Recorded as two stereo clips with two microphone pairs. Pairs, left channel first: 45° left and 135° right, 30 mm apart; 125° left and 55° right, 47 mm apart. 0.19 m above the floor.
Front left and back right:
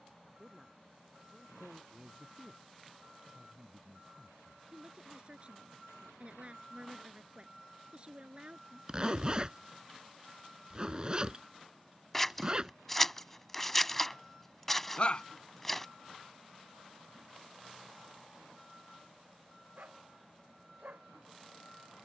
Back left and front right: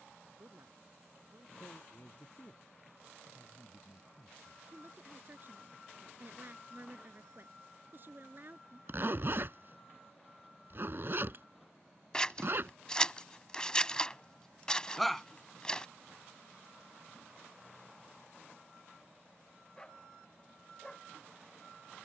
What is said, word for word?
Good luck. There was the fear. That needed no punishment. He looked at her searchingly, and at last murmured a request that she would allow him. Ah!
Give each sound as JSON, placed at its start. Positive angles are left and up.
{"t": 0.2, "sound": "a woman speaking", "azimuth_deg": -60}
{"t": 1.6, "sound": "a man speaking", "azimuth_deg": 160}
{"t": 4.7, "sound": "a woman speaking", "azimuth_deg": -90}
{"t": 8.9, "sound": "a zipper", "azimuth_deg": -80}
{"t": 12.1, "sound": "scissors", "azimuth_deg": 90}
{"t": 15.0, "sound": "a shout", "azimuth_deg": 40}
{"t": 19.8, "sound": "a dog barking", "azimuth_deg": -155}